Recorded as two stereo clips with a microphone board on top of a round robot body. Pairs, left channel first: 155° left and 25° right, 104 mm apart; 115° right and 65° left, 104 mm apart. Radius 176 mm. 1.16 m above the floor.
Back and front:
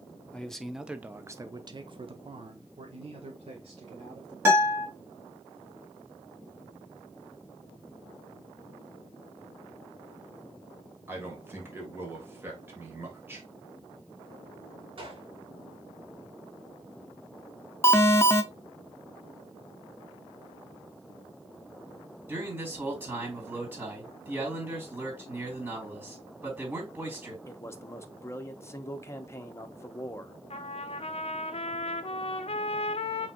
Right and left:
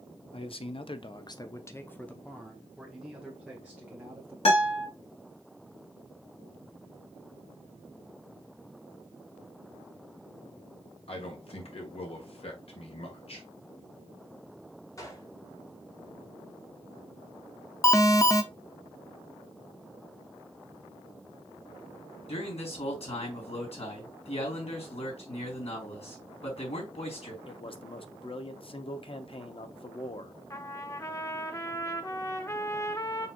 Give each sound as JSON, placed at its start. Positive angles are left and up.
{"t": 0.3, "sound": "a man speaking", "azimuth_deg": -125, "distance_m": 1.1}
{"t": 4.5, "sound": "a guitar", "azimuth_deg": -90, "distance_m": 2.5}
{"t": 11.1, "sound": "a man speaking", "azimuth_deg": -90, "distance_m": 2.5}
{"t": 15.0, "sound": "a gunshot", "azimuth_deg": -55, "distance_m": 2.0}
{"t": 17.8, "sound": "an alarm", "azimuth_deg": -150, "distance_m": 0.9}
{"t": 22.3, "sound": "a man speaking", "azimuth_deg": -95, "distance_m": 4.0}
{"t": 27.5, "sound": "a man speaking", "azimuth_deg": -140, "distance_m": 0.9}
{"t": 30.5, "sound": "a trumpet", "azimuth_deg": -175, "distance_m": 0.6}